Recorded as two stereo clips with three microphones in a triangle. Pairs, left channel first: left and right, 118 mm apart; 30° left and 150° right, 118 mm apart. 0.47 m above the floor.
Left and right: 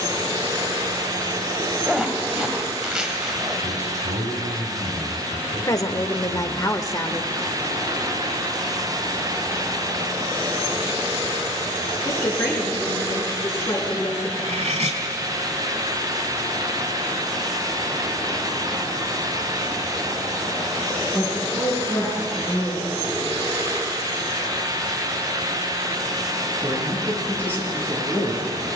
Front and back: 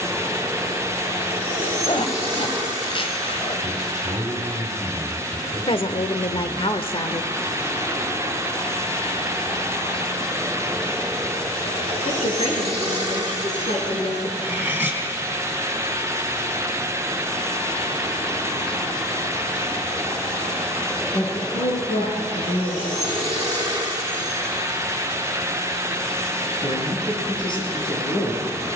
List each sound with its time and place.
1.9 s a zipper: 5° right, 2.5 m
3.6 s a man speaking: 100° right, 3 m
5.7 s a woman speaking: 40° left, 1.3 m
12.1 s a woman speaking: 25° left, 5.5 m
14.4 s cutlery clinking: 75° right, 2.5 m
21.1 s a woman speaking: 10° left, 6 m
26.6 s a man speaking: 15° right, 7 m